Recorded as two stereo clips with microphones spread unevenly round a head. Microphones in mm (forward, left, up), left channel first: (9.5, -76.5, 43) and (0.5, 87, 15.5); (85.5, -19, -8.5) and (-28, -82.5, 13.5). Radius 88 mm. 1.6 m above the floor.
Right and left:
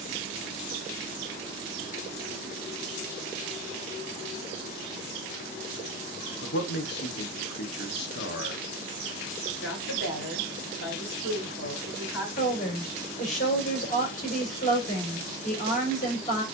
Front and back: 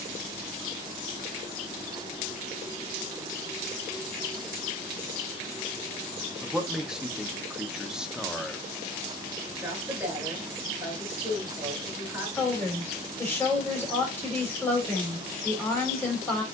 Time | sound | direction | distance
6.4 | a man speaking | 65° right | 0.9 m
9.6 | a woman speaking | 80° right | 3.5 m
12.4 | a woman speaking | 45° right | 2.5 m